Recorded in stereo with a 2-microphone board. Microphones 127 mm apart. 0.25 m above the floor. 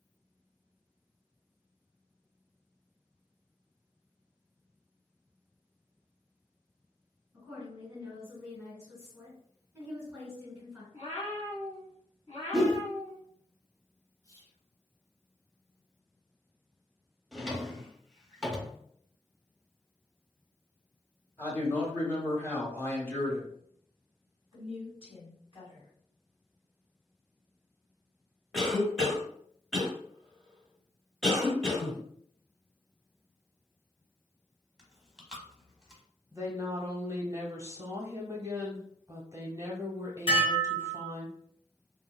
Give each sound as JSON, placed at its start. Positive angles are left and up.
{"t": 7.3, "sound": "a woman speaking", "side_deg": -5, "distance_m": 1.3}
{"t": 10.9, "sound": "a cat meowing", "side_deg": 65, "distance_m": 1.4}
{"t": 12.5, "sound": "a whoosh", "side_deg": 5, "distance_m": 0.5}
{"t": 14.2, "sound": "whispering", "side_deg": 25, "distance_m": 1.1}
{"t": 17.3, "sound": "a drawer", "side_deg": 0, "distance_m": 0.6}
{"t": 21.4, "sound": "a man speaking", "side_deg": 20, "distance_m": 0.9}
{"t": 24.5, "sound": "a woman speaking", "side_deg": 45, "distance_m": 1.8}
{"t": 28.5, "sound": "a cough", "side_deg": 5, "distance_m": 1.1}
{"t": 34.8, "sound": "chewing", "side_deg": -5, "distance_m": 0.8}
{"t": 36.3, "sound": "a woman speaking", "side_deg": -25, "distance_m": 1.0}
{"t": 40.3, "sound": "dishes clattering", "side_deg": 45, "distance_m": 1.5}